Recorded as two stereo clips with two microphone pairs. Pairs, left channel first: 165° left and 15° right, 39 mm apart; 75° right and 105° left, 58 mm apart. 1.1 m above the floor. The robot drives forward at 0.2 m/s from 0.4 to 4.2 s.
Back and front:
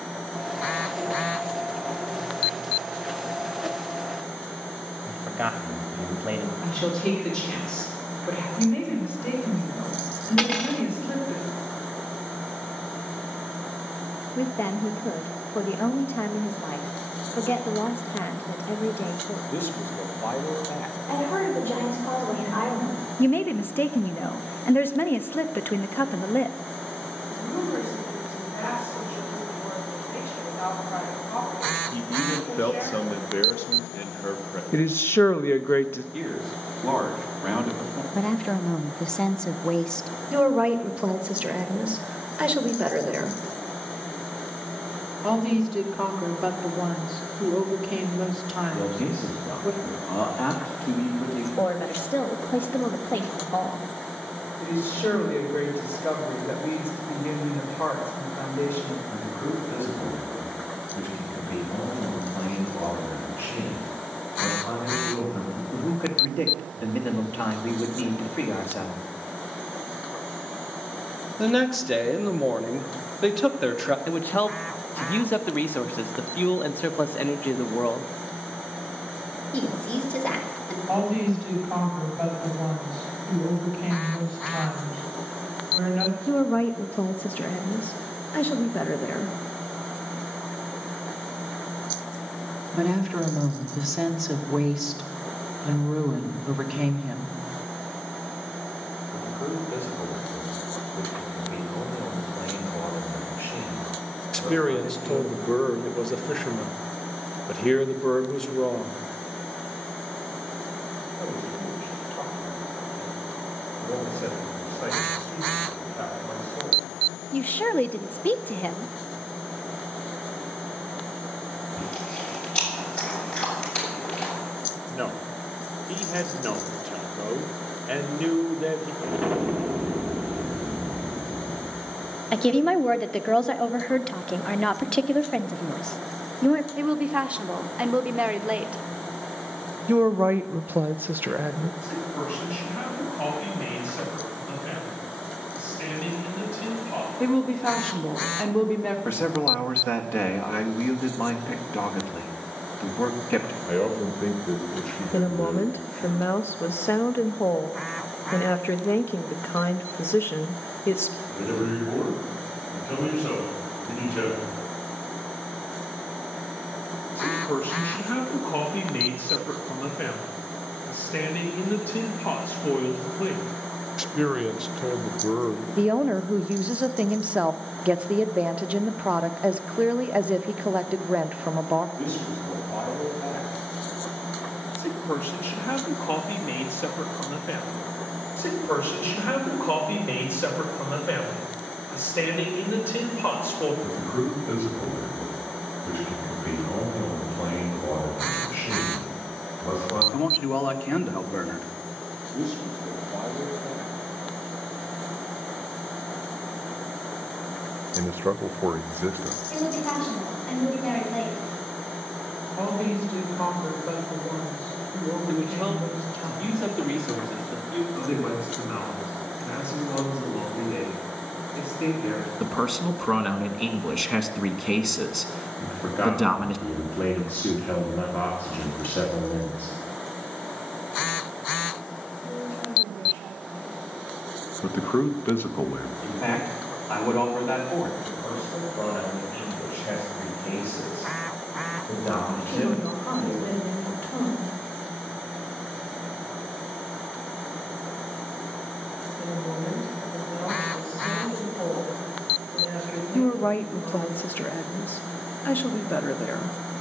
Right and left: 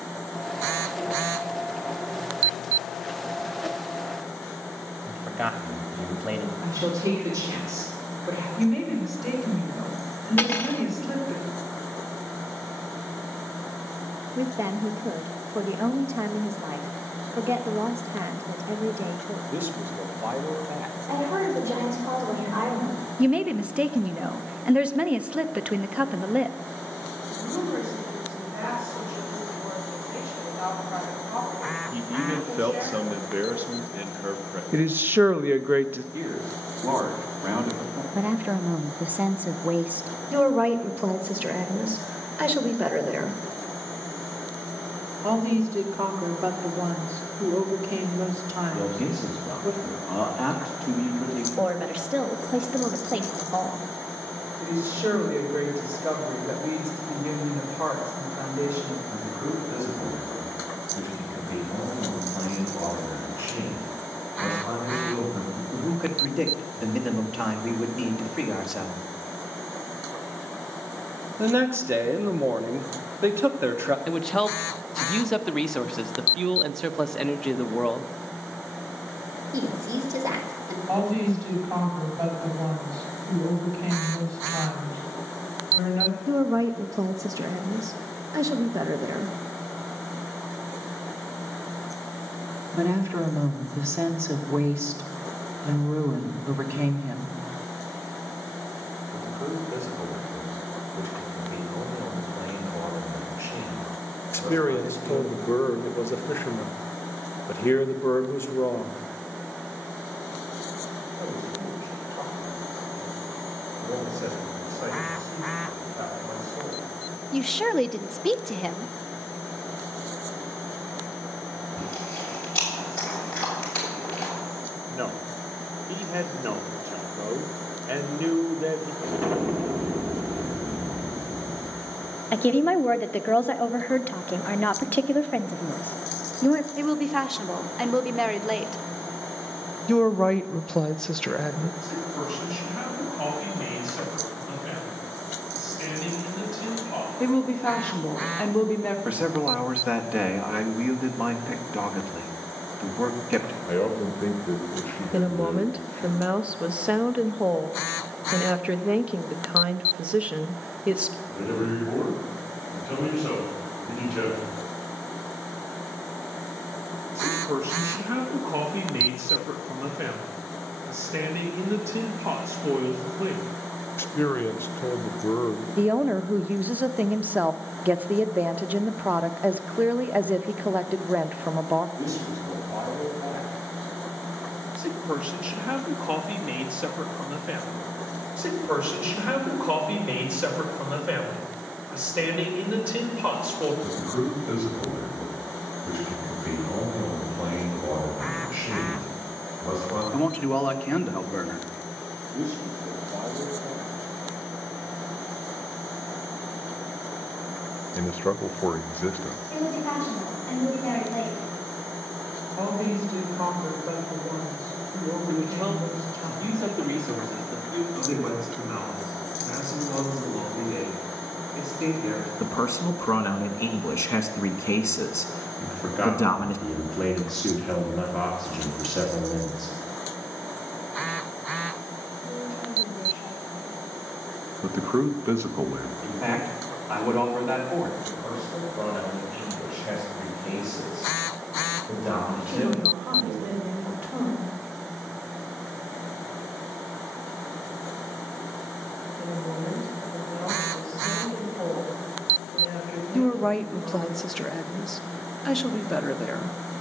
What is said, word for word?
I forgot I haven't played in a I shall take the chance. But you may be mistaken, you know. Miss Julia slipped a... With them he could, for the only time in his life, forget the lost hand that every day took. This was the vital fact. I heard of the giant's causeway in Ireland. You may be mistaken, you know, and there's many a slip between the cup and the lip. Rumors of vast social organization without private property. He even felt some embarrassment in her presence. It is surely a great ear, large, round at the point. But after a moment, the sense of waste. You are right, replied Sister Agnes. I shall be better there. All these did conquer but the ones who overcame most times. Your cases, Doctor, are apt to be pretty... Or better still, place them on the plate of the hall. It is surely a great discovery that leads to the union of hearts and the foundation of the group visible, which can be only on the plane rather than the machine. Finally open. Who could predict the minimum time we would need to free ourselves? The next day, in the morning, they took their trip, which helped to use up the resources, the fuel and surplus energy of the world. He has used his axe. All these do conquer but the ones who overcame most times. Where enough... You are right, replied Sister Agnes. I shall be better there. But after a moment, the sense of waste and ruin overcame him. The crude physical labor, which could compete only on the plane rather than a machine. Experience told the bird it was a fisherman, but here the bird was wrong. You surely didn't speak to him. No. He had known Tycho and knew that he... I give you my word that the girls I overheard talking are not particular friends of yours. You are... They will be fashionable and will be married late. You are right, replied Sister Agnes. Every person should have the coffee made separate from the family, standing in the tin pot. They will be fashionable and will be married. For several hours that day, I wielded my pick doggedly. The work kept... I often think that if she... In a moment, the mouse was sound and whole, and after thanking the kind physician, it's... Whatever you order, you tell me yourself. Did you check? Each person should have the coffee made separate from the family. Standing in the tin pot spoils the flavor. Experience told the bird. The owner who uses a thing himself gets the advantage in the product as clearly as if he collected rent from a bar. This was the vital fact. Sick person should have the coffee made separate from the family. Sick person should have the coffee made separate from the family. A standing in the tin pot spoils. But the crude physical labor, which can compete only on the plane rather than the machine, must find... I want to do all I can to help Werner. This was the vital fact. In the struggle for existence. They will be fashionable and will be married late. All these did conquer but the ones who overcame most time. Use up the resources, the few of the west the mountains, massive ones along the edge. They stayed there. The personal pronoun in English has three cases. You forgot the dominant. The inflated suit held enough oxygen for several minutes. But the crude physical labor. In fact, I would offer that for it. The personal pronoun in English has three cases. The dominative. In a moment, the mouse was sound and whole, and after... You are right, replied Sister Agnes. I shall be better there.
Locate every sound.
5.1 s a man speaking: 45° left, 1.9 m
6.6 s a woman speaking: 95° left, 2.5 m
8.6 s a woman speaking: 170° right, 4 m
10.4 s cutlery clinking: 130° right, 1.0 m
14.3 s a woman speaking: 145° left, 0.9 m
19.5 s a man speaking: 155° left, 1.3 m
21.1 s a woman speaking: 140° left, 4 m
23.2 s a woman speaking: 170° left, 0.7 m
27.3 s a woman speaking: 165° left, 6.5 m
31.9 s a man speaking: 160° left, 0.9 m
34.7 s a woman speaking: 160° left, 0.6 m
36.1 s a man speaking: 85° left, 1.7 m
38.1 s a woman speaking: 110° left, 0.5 m
40.3 s a woman speaking: 45° left, 1.2 m
45.2 s a woman speaking: 75° left, 2.0 m
48.7 s a man speaking: 165° right, 1.5 m
51.6 s a woman speaking: 175° left, 1.6 m
54.6 s a woman speaking: 155° left, 3.5 m
59.1 s a man speaking: 150° left, 5.5 m
65.7 s a man speaking: 170° right, 1.9 m
71.4 s a man speaking: 80° left, 0.9 m
74.1 s a man speaking: 155° right, 0.7 m
79.5 s a woman speaking: 110° left, 2.5 m
80.9 s a woman speaking: 80° left, 5 m
86.3 s a woman speaking: 125° left, 0.6 m
92.7 s a woman speaking: 70° left, 1.3 m
99.1 s a man speaking: 145° left, 3 m
104.3 s a man speaking: 120° right, 1.0 m
111.2 s a man speaking: 115° left, 4 m
117.3 s a woman speaking: 155° right, 0.5 m
121.8 s chewing: 145° right, 6 m
124.9 s a man speaking: 60° left, 1.0 m
129.0 s an explosion: 50° left, 0.8 m
132.3 s a woman speaking: 125° right, 0.6 m
136.8 s a woman speaking: 20° left, 0.6 m
139.9 s a woman speaking: straight ahead, 0.6 m
141.8 s a man speaking: 170° right, 7 m
147.2 s a woman speaking: 130° right, 0.8 m
149.1 s a man speaking: 170° left, 1.5 m
153.7 s a man speaking: 130° right, 1.2 m
155.1 s a woman speaking: 175° left, 0.7 m
161.2 s a man speaking: 165° right, 6 m
167.2 s a man speaking: 135° left, 1.5 m
174.0 s a man speaking: 80° right, 0.7 m
175.8 s a woman speaking: 45° left, 0.5 m
182.0 s a man speaking: 125° left, 5.5 m
184.8 s a man speaking: 170° left, 1.7 m
188.4 s a man speaking: 170° left, 3.5 m
193.8 s a man speaking: 170° left, 5.5 m
200.1 s a man speaking: 145° right, 1.0 m
202.3 s a man speaking: 85° left, 1.6 m
207.9 s a man speaking: 20° right, 0.5 m
209.5 s a woman speaking: 140° right, 5.5 m
212.6 s a woman speaking: 110° left, 4 m
215.3 s a man speaking: 80° left, 1.7 m
217.9 s a man speaking: straight behind, 8.5 m
222.4 s a man speaking: 110° right, 1.4 m
225.6 s a man speaking: 160° right, 1.7 m
232.2 s a woman speaking: 160° left, 7.5 m
234.6 s a man speaking: 145° left, 0.8 m
236.0 s a man speaking: 165° left, 3.5 m
238.1 s a man speaking: straight behind, 3.5 m
242.4 s a woman speaking: 165° left, 4 m
249.2 s a woman speaking: 110° left, 6 m
253.1 s a woman speaking: 160° right, 0.9 m